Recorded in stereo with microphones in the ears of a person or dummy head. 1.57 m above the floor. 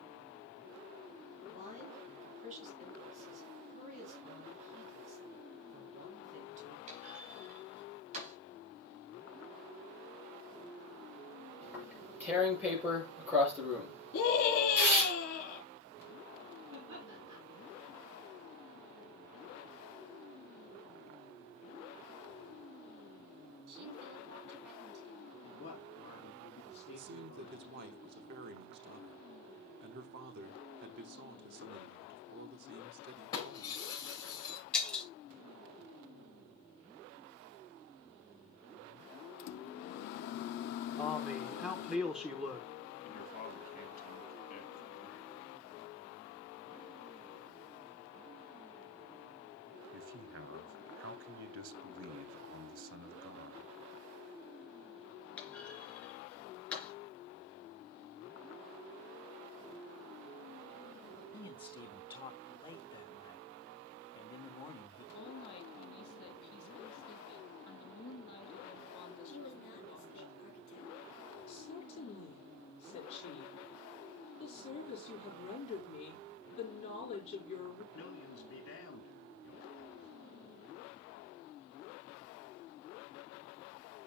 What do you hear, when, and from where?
1.5 s a man speaking: 40° right (ahead or behind), 4 m
6.9 s a clunk: 35° right (ahead or behind), 5 m
11.6 s tearing paper: 10° right (ahead or behind), 6.5 m
14.1 s a scream: 65° left (ahead or behind), 3.5 m
16.7 s laughter: 70° right (ahead or behind), 3 m
23.7 s a woman speaking: 60° right (ahead or behind), 3 m
25.4 s a man speaking: 40° left (ahead or behind), 3 m
26.9 s a man speaking: 55° right (ahead or behind), 1.0 m
33.3 s breaking glass: 25° left (ahead or behind), 4 m
34.7 s breaking glass: 10° left (ahead or behind), 2.5 m
39.4 s a microwave: 55° left (ahead or behind), 0.6 m
41.0 s a man speaking: 5° right (ahead or behind), 0.9 m
43.0 s a man speaking: 50° left (ahead or behind), 2 m
49.9 s a man speaking: 65° right (ahead or behind), 1.2 m
55.4 s a clunk: 10° left (ahead or behind), 3.5 m
61.3 s a man speaking: 20° left (ahead or behind), 1.0 m
65.1 s a woman speaking: 35° left (ahead or behind), 4.5 m
69.2 s a woman speaking: 50° left (ahead or behind), 3.5 m
71.5 s a woman speaking: 40° left (ahead or behind), 5 m
77.9 s a man speaking: 80° left, 1.5 m